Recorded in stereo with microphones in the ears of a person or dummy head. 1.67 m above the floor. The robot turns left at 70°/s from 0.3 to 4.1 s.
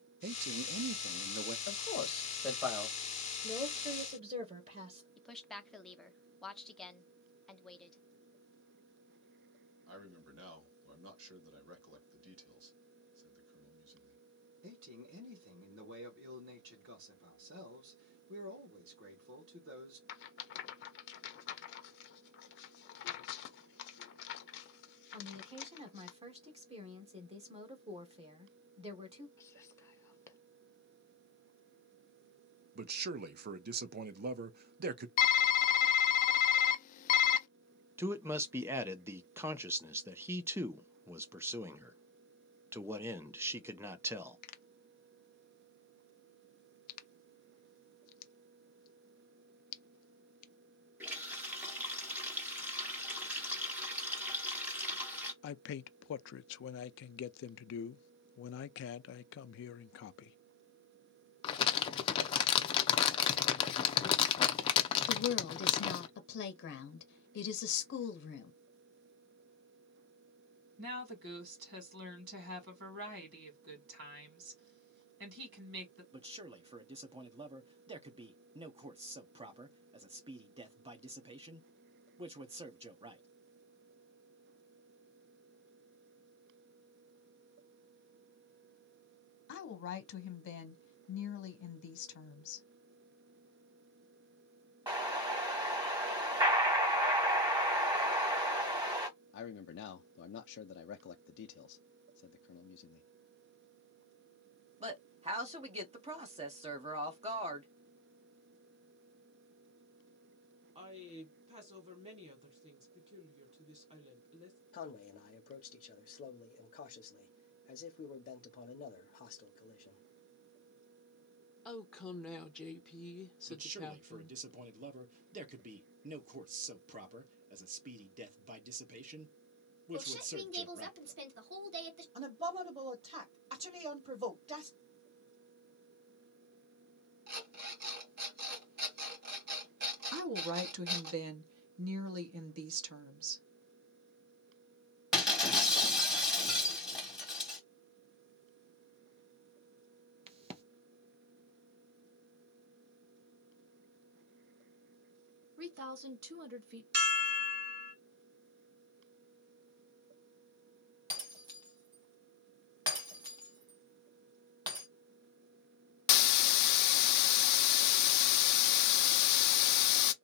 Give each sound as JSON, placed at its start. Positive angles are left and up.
{"t": 0.2, "sound": "a man speaking", "azimuth_deg": -55, "distance_m": 0.5}
{"t": 1.7, "sound": "a man speaking", "side_deg": 60, "distance_m": 1.6}
{"t": 3.4, "sound": "a woman speaking", "azimuth_deg": 10, "distance_m": 1.3}
{"t": 5.2, "sound": "a woman speaking", "side_deg": 5, "distance_m": 0.7}
{"t": 9.9, "sound": "a man speaking", "side_deg": -75, "distance_m": 1.9}
{"t": 14.6, "sound": "a man speaking", "side_deg": -60, "distance_m": 1.6}
{"t": 20.1, "sound": "a rattle", "side_deg": 60, "distance_m": 0.8}
{"t": 25.1, "sound": "a woman speaking", "side_deg": -30, "distance_m": 1.1}
{"t": 29.4, "sound": "whispering", "side_deg": 15, "distance_m": 1.0}
{"t": 32.8, "sound": "a man speaking", "side_deg": -50, "distance_m": 0.6}
{"t": 35.2, "sound": "typing on a keyboard", "side_deg": 45, "distance_m": 0.5}
{"t": 38.0, "sound": "a man speaking", "side_deg": -15, "distance_m": 0.5}
{"t": 44.4, "sound": "a pop", "side_deg": 50, "distance_m": 0.6}
{"t": 51.0, "sound": "a running tap", "side_deg": -10, "distance_m": 1.3}
{"t": 55.4, "sound": "a man speaking", "side_deg": 65, "distance_m": 0.5}
{"t": 61.4, "sound": "crumpling", "side_deg": 30, "distance_m": 0.7}
{"t": 65.1, "sound": "a woman speaking", "side_deg": 65, "distance_m": 0.8}
{"t": 70.8, "sound": "a woman speaking", "side_deg": -65, "distance_m": 1.9}
{"t": 76.1, "sound": "a man speaking", "side_deg": -25, "distance_m": 0.8}
{"t": 89.5, "sound": "a woman speaking", "side_deg": 70, "distance_m": 1.3}
{"t": 94.9, "sound": "an explosion", "side_deg": -20, "distance_m": 1.4}
{"t": 99.3, "sound": "a man speaking", "side_deg": 60, "distance_m": 0.6}
{"t": 104.8, "sound": "a woman speaking", "side_deg": -30, "distance_m": 0.9}
{"t": 110.8, "sound": "a woman speaking", "side_deg": -30, "distance_m": 1.6}
{"t": 114.7, "sound": "a man speaking", "side_deg": 45, "distance_m": 0.9}
{"t": 121.7, "sound": "a woman speaking", "side_deg": 5, "distance_m": 0.8}
{"t": 123.5, "sound": "a man speaking", "side_deg": -45, "distance_m": 1.1}
{"t": 129.9, "sound": "a woman speaking", "side_deg": -65, "distance_m": 1.8}
{"t": 132.2, "sound": "a woman speaking", "side_deg": -25, "distance_m": 1.3}
{"t": 137.3, "sound": "an alarm clock", "side_deg": -55, "distance_m": 1.7}
{"t": 140.1, "sound": "a woman speaking", "side_deg": -80, "distance_m": 1.3}
{"t": 145.1, "sound": "breaking glass", "side_deg": 0, "distance_m": 1.6}
{"t": 150.3, "sound": "a crack", "side_deg": -35, "distance_m": 0.7}
{"t": 155.6, "sound": "a woman speaking", "side_deg": -55, "distance_m": 1.2}
{"t": 156.9, "sound": "a chime", "side_deg": -55, "distance_m": 1.2}
{"t": 161.1, "sound": "breaking glass", "side_deg": -25, "distance_m": 1.6}
{"t": 166.1, "sound": "a hiss", "side_deg": 55, "distance_m": 0.6}